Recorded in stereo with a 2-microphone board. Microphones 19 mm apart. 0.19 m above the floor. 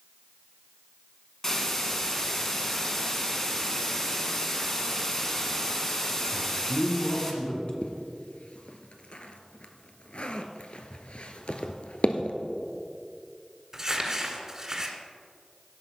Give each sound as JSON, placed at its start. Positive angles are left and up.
{"t": 1.4, "sound": "a hiss", "side_deg": 25, "distance_m": 1.6}
{"t": 6.3, "sound": "a man speaking", "side_deg": 50, "distance_m": 1.9}
{"t": 7.8, "sound": "a zipper", "side_deg": 70, "distance_m": 1.0}
{"t": 13.7, "sound": "crumpling", "side_deg": -25, "distance_m": 1.7}